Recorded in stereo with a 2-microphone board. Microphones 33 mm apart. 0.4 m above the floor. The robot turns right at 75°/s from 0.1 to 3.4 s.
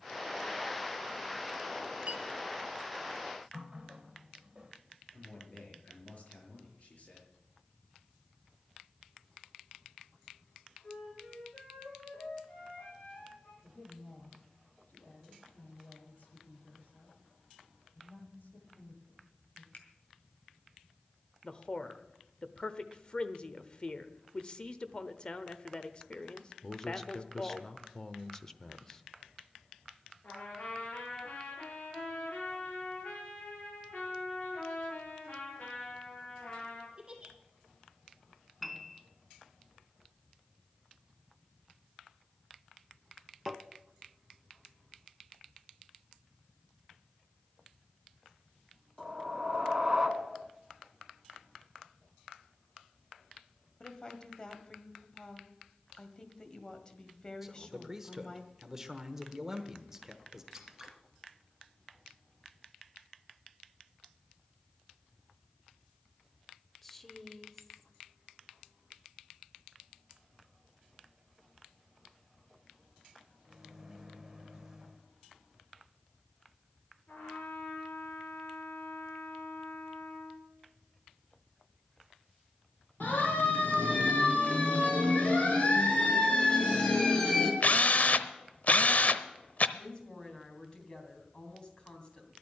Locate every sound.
2.1 s a clink: 45° right (ahead or behind), 3 m; by 2.2 s 55° right (ahead or behind), 3 m
3.5 s a running tap: 30° right (ahead or behind), 1.1 m
5.1 s a man speaking: 40° left (ahead or behind), 5.5 m
10.8 s a flute: 80° left, 5 m
13.6 s a woman speaking: 65° left (ahead or behind), 8.5 m
19.7 s a finger snap: 45° left (ahead or behind), 2 m
21.4 s a man speaking: 30° left (ahead or behind), 0.9 m
26.6 s a man speaking: 10° left (ahead or behind), 0.8 m
30.2 s a trumpet: 50° left (ahead or behind), 5 m
37.0 s a giggle: 30° right (ahead or behind), 2.5 m
38.6 s a piano: centre (ahead or behind), 1.2 m
43.5 s tapping: 5° right (ahead or behind), 0.7 m
49.0 s a whoosh: 15° right (ahead or behind), 0.8 m
53.8 s a woman speaking: 30° left (ahead or behind), 1.8 m
57.4 s a man speaking: 15° right (ahead or behind), 1.1 m
60.5 s scissors: 15° right (ahead or behind), 2.5 m
66.8 s a woman speaking: 10° left (ahead or behind), 1.3 m
73.5 s a microwave: 10° right (ahead or behind), 1.0 m
77.1 s a trumpet: 75° left (ahead or behind), 8.5 m
83.0 s a siren: 60° left (ahead or behind), 8 m; by 87.5 s 15° left (ahead or behind), 3.5 m
87.6 s a drill: 50° left (ahead or behind), 0.7 m
89.8 s a woman speaking: 35° left (ahead or behind), 3 m